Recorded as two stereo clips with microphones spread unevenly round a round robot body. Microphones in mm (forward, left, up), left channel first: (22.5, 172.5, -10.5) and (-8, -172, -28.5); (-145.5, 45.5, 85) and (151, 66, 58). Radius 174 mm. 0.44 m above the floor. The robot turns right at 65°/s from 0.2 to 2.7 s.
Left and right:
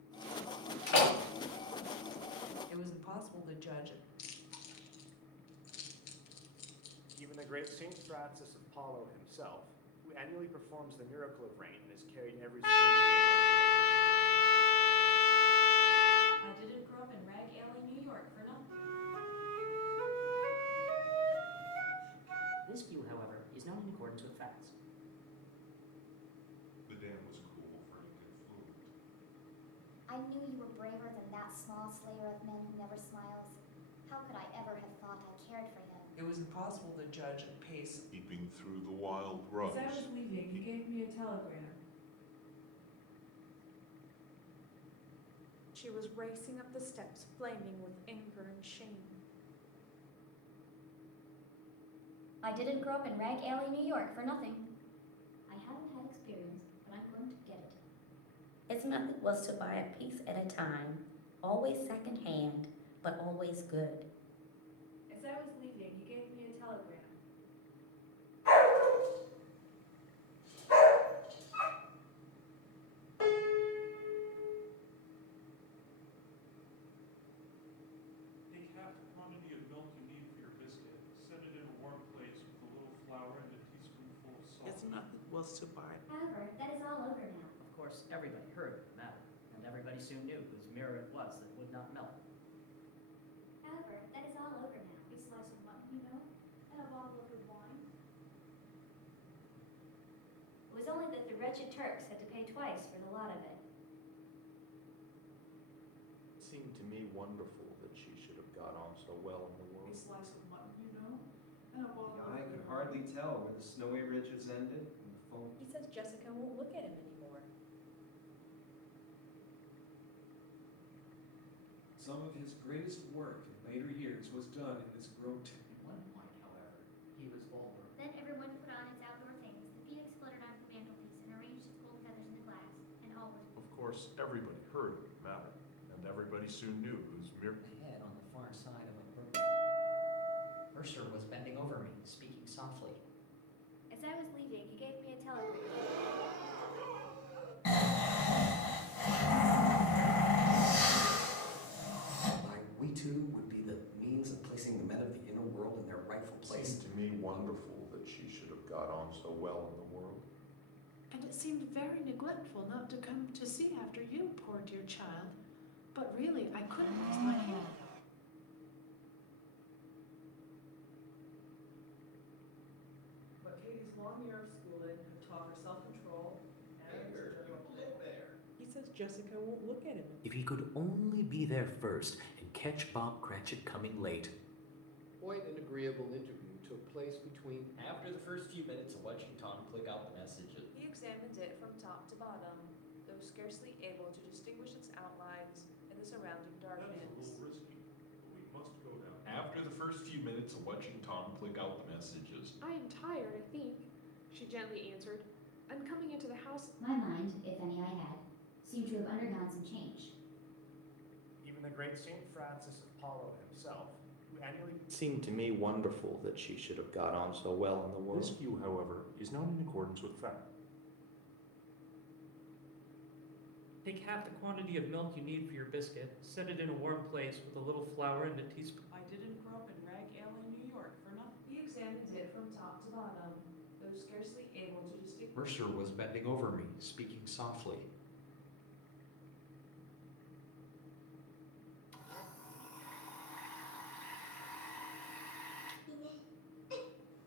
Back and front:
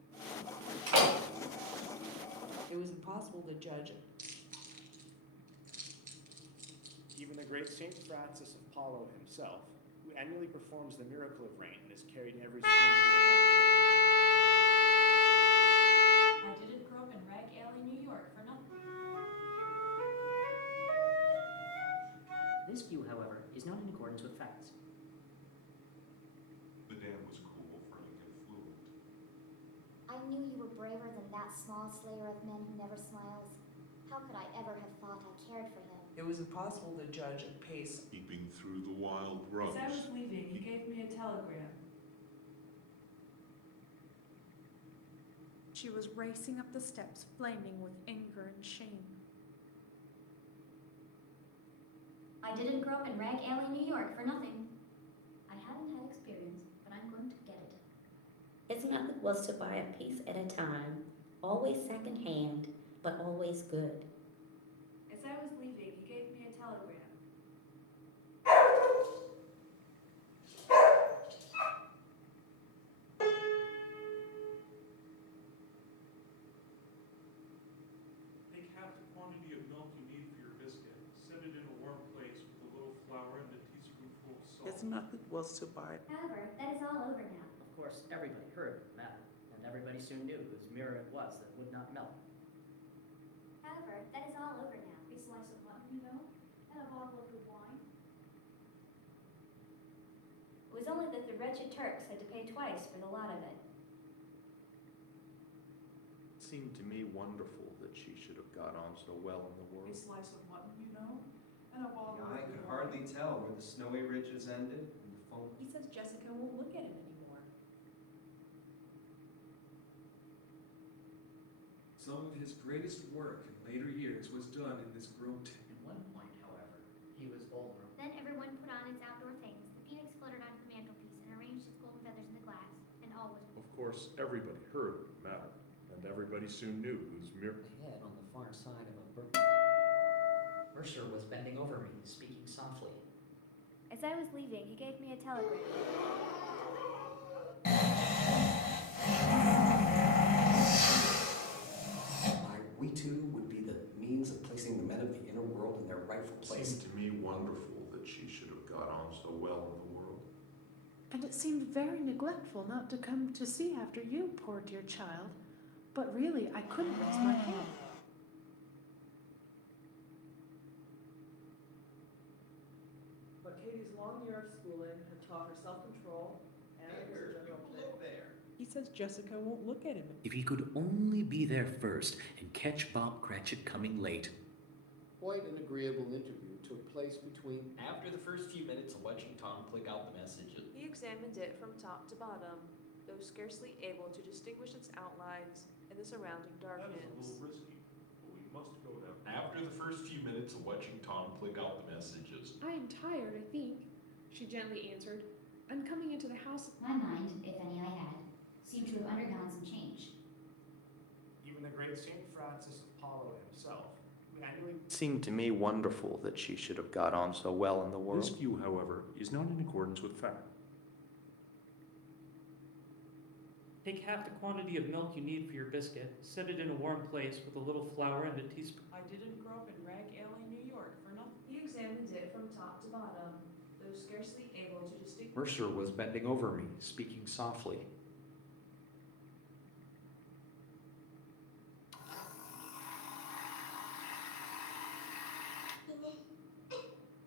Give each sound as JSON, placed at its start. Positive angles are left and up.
{"t": 0.9, "sound": "a door slam", "azimuth_deg": 20, "distance_m": 4.0}
{"t": 2.7, "sound": "a woman speaking", "azimuth_deg": 65, "distance_m": 1.6}
{"t": 4.2, "sound": "chewing", "azimuth_deg": 70, "distance_m": 1.8}
{"t": 7.2, "sound": "a man speaking", "azimuth_deg": -20, "distance_m": 1.0}
{"t": 12.6, "sound": "a trumpet", "azimuth_deg": 120, "distance_m": 1.6}
{"t": 16.4, "sound": "a woman speaking", "azimuth_deg": 115, "distance_m": 4.5}
{"t": 18.7, "sound": "a flute", "azimuth_deg": -45, "distance_m": 1.0}
{"t": 22.6, "sound": "a man speaking", "azimuth_deg": -140, "distance_m": 1.0}
{"t": 26.9, "sound": "a man speaking", "azimuth_deg": 155, "distance_m": 3.5}
{"t": 30.1, "sound": "a woman speaking", "azimuth_deg": 75, "distance_m": 2.0}
{"t": 36.2, "sound": "a woman speaking", "azimuth_deg": 100, "distance_m": 2.5}
{"t": 38.1, "sound": "a man speaking", "azimuth_deg": -5, "distance_m": 0.9}
{"t": 39.6, "sound": "a woman speaking", "azimuth_deg": 160, "distance_m": 5.0}
{"t": 45.8, "sound": "a woman speaking", "azimuth_deg": 180, "distance_m": 0.9}
{"t": 52.4, "sound": "a woman speaking", "azimuth_deg": -5, "distance_m": 2.5}
{"t": 55.5, "sound": "a woman speaking", "azimuth_deg": 135, "distance_m": 5.0}
{"t": 58.7, "sound": "a woman speaking", "azimuth_deg": 70, "distance_m": 1.9}
{"t": 65.1, "sound": "a woman speaking", "azimuth_deg": 155, "distance_m": 4.0}
{"t": 68.5, "sound": "a dog barking", "azimuth_deg": 140, "distance_m": 5.5}
{"t": 73.2, "sound": "a piano", "azimuth_deg": 115, "distance_m": 4.0}
{"t": 78.5, "sound": "a man speaking", "azimuth_deg": 125, "distance_m": 5.5}
{"t": 84.7, "sound": "a woman speaking", "azimuth_deg": 100, "distance_m": 0.9}
{"t": 86.1, "sound": "a woman speaking", "azimuth_deg": 160, "distance_m": 4.0}
{"t": 87.6, "sound": "a man speaking", "azimuth_deg": 40, "distance_m": 2.0}
{"t": 93.6, "sound": "a woman speaking", "azimuth_deg": 160, "distance_m": 3.0}
{"t": 95.1, "sound": "a woman speaking", "azimuth_deg": 155, "distance_m": 5.0}
{"t": 100.7, "sound": "a woman speaking", "azimuth_deg": 110, "distance_m": 3.5}
{"t": 106.4, "sound": "a man speaking", "azimuth_deg": -155, "distance_m": 0.9}
{"t": 109.8, "sound": "a woman speaking", "azimuth_deg": 145, "distance_m": 3.5}
{"t": 112.1, "sound": "a man speaking", "azimuth_deg": 135, "distance_m": 5.0}
{"t": 115.6, "sound": "a woman speaking", "azimuth_deg": -5, "distance_m": 1.9}
{"t": 122.0, "sound": "a man speaking", "azimuth_deg": 135, "distance_m": 5.5}
{"t": 125.7, "sound": "a man speaking", "azimuth_deg": 125, "distance_m": 3.0}
{"t": 128.0, "sound": "a woman speaking", "azimuth_deg": 145, "distance_m": 2.0}
{"t": 133.6, "sound": "a man speaking", "azimuth_deg": 50, "distance_m": 1.4}
{"t": 137.6, "sound": "a man speaking", "azimuth_deg": 105, "distance_m": 1.9}
{"t": 139.3, "sound": "a guitar", "azimuth_deg": -150, "distance_m": 0.6}
{"t": 140.7, "sound": "a man speaking", "azimuth_deg": 50, "distance_m": 2.5}
{"t": 143.9, "sound": "a woman speaking", "azimuth_deg": 65, "distance_m": 1.1}
{"t": 145.3, "sound": "a gasp", "azimuth_deg": -140, "distance_m": 1.0}
{"t": 147.7, "sound": "snoring", "azimuth_deg": 120, "distance_m": 3.0}
{"t": 152.4, "sound": "a man speaking", "azimuth_deg": 110, "distance_m": 3.0}
{"t": 156.4, "sound": "a man speaking", "azimuth_deg": -20, "distance_m": 1.7}
{"t": 161.1, "sound": "a woman speaking", "azimuth_deg": 75, "distance_m": 1.3}
{"t": 166.6, "sound": "a blender", "azimuth_deg": -145, "distance_m": 0.8}
{"t": 173.4, "sound": "a woman speaking", "azimuth_deg": 105, "distance_m": 1.7}
{"t": 176.9, "sound": "a man speaking", "azimuth_deg": 145, "distance_m": 3.5}
{"t": 178.6, "sound": "a woman speaking", "azimuth_deg": -120, "distance_m": 0.7}
{"t": 180.2, "sound": "a man speaking", "azimuth_deg": 5, "distance_m": 0.8}
{"t": 185.2, "sound": "a man speaking", "azimuth_deg": -25, "distance_m": 1.4}
{"t": 187.8, "sound": "a man speaking", "azimuth_deg": 165, "distance_m": 3.0}
{"t": 190.7, "sound": "a woman speaking", "azimuth_deg": 95, "distance_m": 1.5}
{"t": 196.8, "sound": "a man speaking", "azimuth_deg": -45, "distance_m": 1.8}
{"t": 199.2, "sound": "a man speaking", "azimuth_deg": 25, "distance_m": 2.5}
{"t": 202.6, "sound": "a woman speaking", "azimuth_deg": -15, "distance_m": 0.9}
{"t": 206.8, "sound": "a woman speaking", "azimuth_deg": 165, "distance_m": 4.5}
{"t": 211.4, "sound": "a man speaking", "azimuth_deg": 0, "distance_m": 2.0}
{"t": 214.9, "sound": "a man speaking", "azimuth_deg": -70, "distance_m": 0.8}
{"t": 218.1, "sound": "a man speaking", "azimuth_deg": -160, "distance_m": 0.9}
{"t": 223.8, "sound": "a man speaking", "azimuth_deg": -45, "distance_m": 1.1}
{"t": 228.9, "sound": "a woman speaking", "azimuth_deg": 120, "distance_m": 2.5}
{"t": 231.5, "sound": "a woman speaking", "azimuth_deg": 130, "distance_m": 3.5}
{"t": 235.3, "sound": "a man speaking", "azimuth_deg": 95, "distance_m": 1.3}
{"t": 241.9, "sound": "a blender", "azimuth_deg": 170, "distance_m": 1.1}
{"t": 245.9, "sound": "laughter", "azimuth_deg": 135, "distance_m": 5.5}